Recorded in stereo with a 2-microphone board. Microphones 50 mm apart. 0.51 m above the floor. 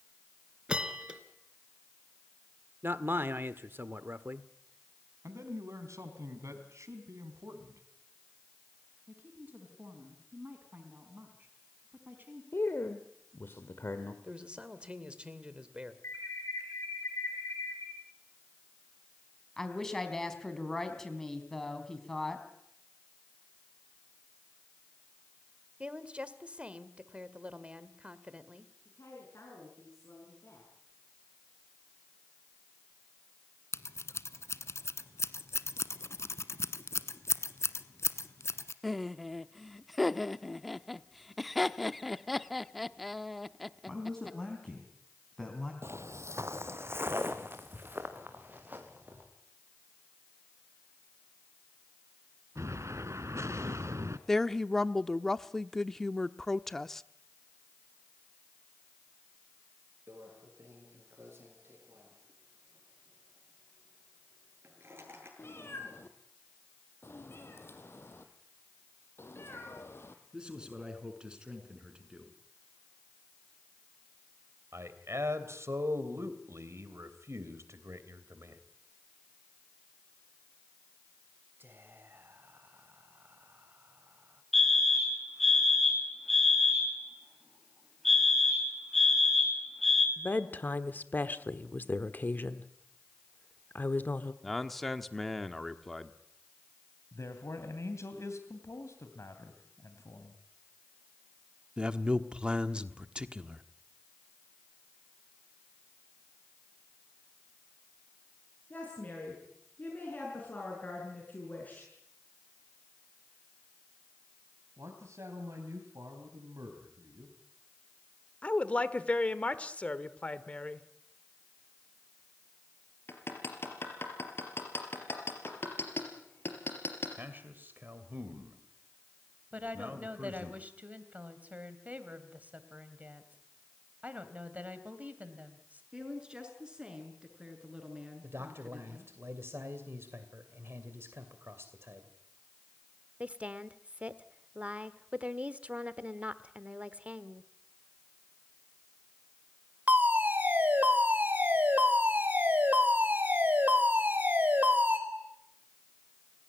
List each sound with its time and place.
0.7 s a bell: 20° right (ahead or behind), 2.5 m
2.8 s a man speaking: 45° right (ahead or behind), 1.0 m
5.2 s a man speaking: 75° right (ahead or behind), 4.5 m
9.1 s a woman speaking: 40° right (ahead or behind), 5.5 m
12.5 s a man speaking: 50° left (ahead or behind), 2 m
14.2 s a man speaking: 20° right (ahead or behind), 2.5 m
16.0 s an alarm: 70° left (ahead or behind), 7 m
19.6 s a woman speaking: 10° left (ahead or behind), 3.5 m
25.8 s a woman speaking: 25° right (ahead or behind), 1.8 m
28.9 s a woman speaking: 80° left, 7.5 m
33.7 s scissors: 65° left (ahead or behind), 1.2 m
38.8 s laughter: centre (ahead or behind), 0.6 m
43.9 s a man speaking: 10° left (ahead or behind), 3.5 m
45.8 s footsteps: 55° right (ahead or behind), 1.0 m; by 49.3 s 35° right (ahead or behind), 5.5 m
52.5 s an explosion: 75° right (ahead or behind), 1.2 m
54.3 s a woman speaking: 5° left (ahead or behind), 0.7 m
60.1 s a microwave: 50° right (ahead or behind), 9 m
65.4 s a cat meowing: 50° left (ahead or behind), 3 m
70.3 s a man speaking: 15° right (ahead or behind), 5.5 m
74.7 s a man speaking: 65° right (ahead or behind), 3 m
81.6 s whispering: 45° right (ahead or behind), 2 m
84.5 s a fire alarm: 5° left (ahead or behind), 6.5 m
90.2 s a woman speaking: 35° left (ahead or behind), 1.3 m
94.4 s a man speaking: 5° left (ahead or behind), 1.2 m
97.1 s a man speaking: 75° left (ahead or behind), 2.5 m
101.8 s a man speaking: 20° right (ahead or behind), 1.2 m
108.7 s a woman speaking: 30° left (ahead or behind), 6.5 m
114.8 s a man speaking: 75° right (ahead or behind), 3.5 m
118.4 s a woman speaking: 25° left (ahead or behind), 1.6 m
123.1 s hammering: 50° left (ahead or behind), 4.5 m
127.2 s a man speaking: 40° right (ahead or behind), 2.5 m
129.5 s a woman speaking: 30° right (ahead or behind), 2.5 m
135.9 s a woman speaking: 15° right (ahead or behind), 6 m
138.2 s a man speaking: 55° right (ahead or behind), 2.5 m
143.2 s a woman speaking: 30° right (ahead or behind), 1.1 m
149.9 s a fire alarm: 35° right (ahead or behind), 3.5 m